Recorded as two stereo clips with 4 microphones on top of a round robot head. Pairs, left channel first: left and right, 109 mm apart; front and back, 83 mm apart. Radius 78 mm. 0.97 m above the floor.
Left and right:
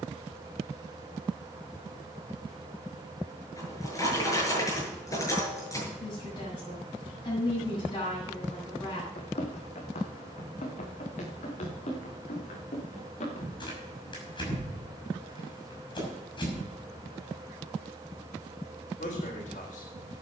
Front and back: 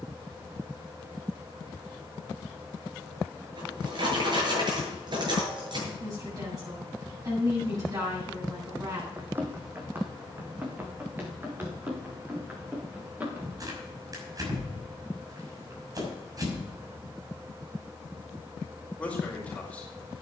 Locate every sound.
3.6 s a drawer: 150° left, 7 m
6.0 s a woman speaking: 135° left, 8 m
9.2 s running footsteps: 115° left, 2 m; by 13.5 s 110° left, 6.5 m
13.6 s tearing paper: 135° left, 6 m
19.0 s a man speaking: 70° left, 5 m